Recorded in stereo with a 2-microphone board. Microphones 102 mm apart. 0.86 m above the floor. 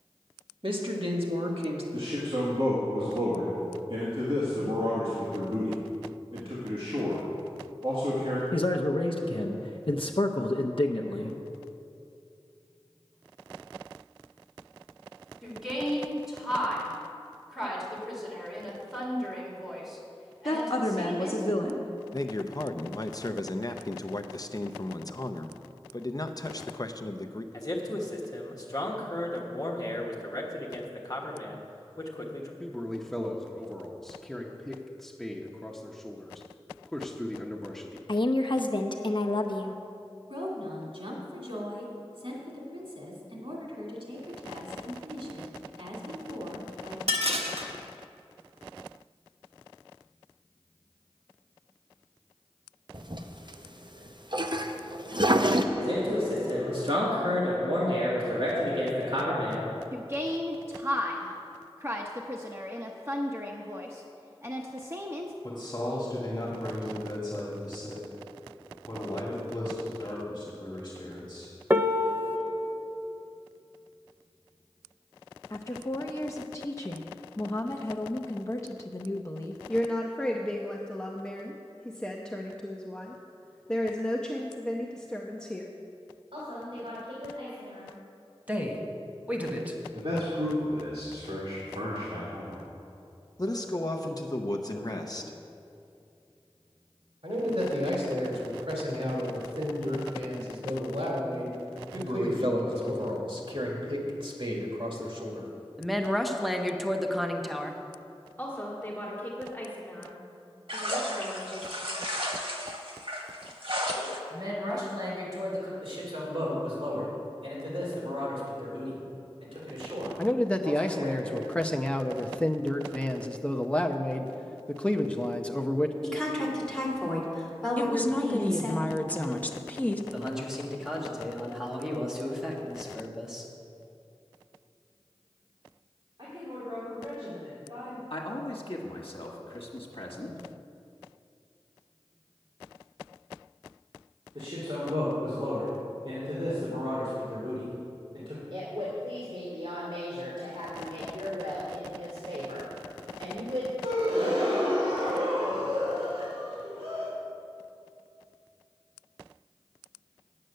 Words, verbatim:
Mister Dinsmore came to the, the ship's own boat was lowered, and into this the marauders put their booty, and took it ashore, also carrying... His eyes were raised again, and sparkled indignantly. To gain time, cried the prisoner in a thundering voice. That other man was a villain. Beg your pardon, it might serve as a napkin to wipe the stain from one's honor, but did not touch the question of the Greek. As if to assist him, a strong current of warm air was directed against the copper man, which quickly... Two burly fellows in overalls, carrying pick and spade across their shoulders, pushed through the underbrush. I am your husband, and I love you. Rhodannon jumped for joy, sent for the princess, and ordered her to take her task and finish it, as before. Strong current of warm air was directed against the copper man. To gain time, cried the prisoner in a thundering voice, and at the same instant... What solace do they not bring to the bedside of the sick? What a light of bliss to the darkness of weary spirits. After four years of teaching, Muhammad had only converted to the new belief. You're not afraid of being left alone, Mary, he said, turning to his wife. There is no chance of any disturbance here. Also, they want to keep the place around. Day, wait a bit. The best proof of this is furnished out. Let us go off into the woods and rest. I noted that the icelanders were pressing out over thin dirt bands as though laterally. Two burly fellows in overalls, carrying pick and spade across their shoulder. The men rushed Lanyard toward the conning tower. Also, they bought a cake with icing on. And the rest The men rushed Lanyard toward the, the ship's own boat was lowered, and into this the marauders put their booty and took it ashore. I noted that the Icelanders were pressing out over thin dirt bands as though the latter made the cleavage lines over which he contracted typhoid. While it was not that he admired so much the peace. The hunter seemed to cogitate on how he was to effect this purpose. I can order up a regiment. I always give myself a Christmas present. The ship's own boat was lowered, and into this the marauders put their booty and took... It would please me beyond measure to have to make your will in his favor, and you would...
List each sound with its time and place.
0.6 s a woman speaking: 55° right (ahead or behind), 1.6 m; by 1.8 s 70° right (ahead or behind), 1.6 m
1.9 s a man speaking: 60° right (ahead or behind), 1.8 m
8.5 s a man speaking: 60° left (ahead or behind), 0.6 m
15.4 s a woman speaking: centre (ahead or behind), 3 m
20.4 s a woman speaking: 65° left (ahead or behind), 1.0 m
22.1 s a man speaking: 35° left (ahead or behind), 0.5 m
27.5 s a man speaking: 35° left (ahead or behind), 1.3 m
32.6 s a man speaking: 5° left (ahead or behind), 0.7 m
38.1 s a woman speaking: 50° left (ahead or behind), 0.7 m
40.3 s a woman speaking: 65° right (ahead or behind), 2.5 m
47.1 s dishes clattering: 75° right (ahead or behind), 0.9 m
52.9 s a toilet flushing: 45° right (ahead or behind), 0.6 m
55.8 s a man speaking: 60° right (ahead or behind), 2.0 m
59.9 s a woman speaking: 25° right (ahead or behind), 0.7 m
65.4 s a man speaking: 35° left (ahead or behind), 1.8 m
71.7 s a piano: 20° right (ahead or behind), 0.6 m
75.5 s a woman speaking: 30° left (ahead or behind), 0.6 m
79.7 s a woman speaking: 10° left (ahead or behind), 0.6 m
86.3 s a woman speaking: 75° right (ahead or behind), 3 m
88.5 s a man speaking: 15° right (ahead or behind), 1.3 m
89.9 s a man speaking: 65° right (ahead or behind), 2 m
93.4 s a man speaking: 40° left (ahead or behind), 0.7 m
97.2 s a man speaking: 75° right (ahead or behind), 2.5 m
101.9 s a man speaking: 55° right (ahead or behind), 1.8 m
105.8 s a woman speaking: centre (ahead or behind), 0.7 m
108.4 s a woman speaking: 20° left (ahead or behind), 2.0 m
110.7 s a splash: 65° right (ahead or behind), 1.2 m
114.3 s a woman speaking: 40° right (ahead or behind), 3.5 m
115.8 s a man speaking: 65° right (ahead or behind), 3.5 m
120.2 s a man speaking: 10° left (ahead or behind), 0.5 m
126.0 s a woman speaking: 5° left (ahead or behind), 2.5 m
127.8 s a woman speaking: 15° left (ahead or behind), 0.7 m
130.1 s a man speaking: 5° right (ahead or behind), 1.8 m
136.2 s a woman speaking: 50° right (ahead or behind), 3 m
138.1 s a man speaking: 60° left (ahead or behind), 1.3 m
144.3 s a man speaking: 55° right (ahead or behind), 2.5 m
148.5 s a woman speaking: 80° right, 2.5 m
153.8 s a gasp: 70° right (ahead or behind), 3.5 m